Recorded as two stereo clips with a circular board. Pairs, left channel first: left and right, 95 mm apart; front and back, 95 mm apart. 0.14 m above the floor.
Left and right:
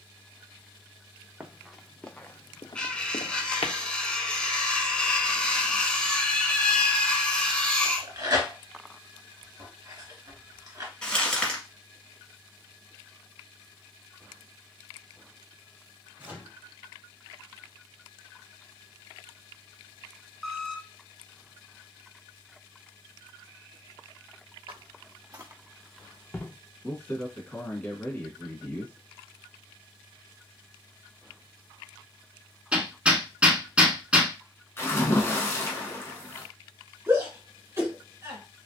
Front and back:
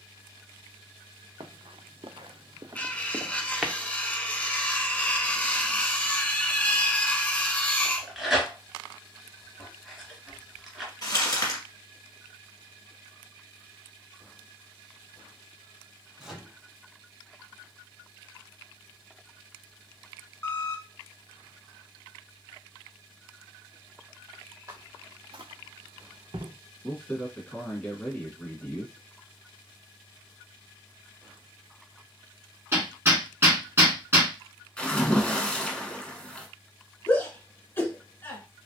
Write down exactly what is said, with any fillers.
We'll fit up the car and get ready, agreed the youth.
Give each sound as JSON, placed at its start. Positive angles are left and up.
{"t": 1.4, "sound": "running footsteps", "azimuth_deg": -165, "distance_m": 0.8}
{"t": 2.8, "sound": "cutlery clinking", "azimuth_deg": 30, "distance_m": 0.6}
{"t": 7.8, "sound": "tearing paper", "azimuth_deg": -90, "distance_m": 1.4}
{"t": 11.0, "sound": "crumpling", "azimuth_deg": 15, "distance_m": 1.6}
{"t": 16.2, "sound": "a microwave", "azimuth_deg": -110, "distance_m": 1.2}
{"t": 20.4, "sound": "a squeak", "azimuth_deg": 5, "distance_m": 1.0}
{"t": 24.7, "sound": "footsteps", "azimuth_deg": -125, "distance_m": 1.0}
{"t": 26.8, "sound": "a man speaking", "azimuth_deg": 50, "distance_m": 1.2}
{"t": 32.7, "sound": "hammering", "azimuth_deg": -155, "distance_m": 1.2}
{"t": 34.8, "sound": "a splash", "azimuth_deg": 65, "distance_m": 1.0}
{"t": 37.1, "sound": "a shout", "azimuth_deg": -50, "distance_m": 1.6}